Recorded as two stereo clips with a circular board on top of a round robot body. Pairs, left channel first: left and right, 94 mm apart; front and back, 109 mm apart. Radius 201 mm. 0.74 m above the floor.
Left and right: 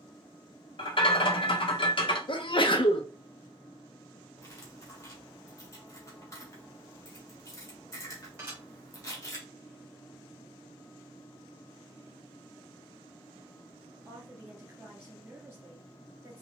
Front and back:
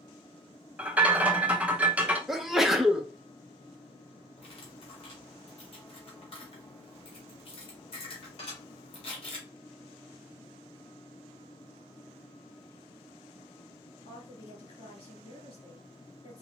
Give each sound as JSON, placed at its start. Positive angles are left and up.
{"t": 0.8, "sound": "a rattle", "azimuth_deg": 105, "distance_m": 1.0}
{"t": 2.3, "sound": "a sneeze", "azimuth_deg": 95, "distance_m": 0.8}
{"t": 4.4, "sound": "cutlery clinking", "azimuth_deg": 30, "distance_m": 1.6}
{"t": 8.4, "sound": "dishes clattering", "azimuth_deg": -25, "distance_m": 2.5}
{"t": 14.1, "sound": "a woman speaking", "azimuth_deg": -25, "distance_m": 3.0}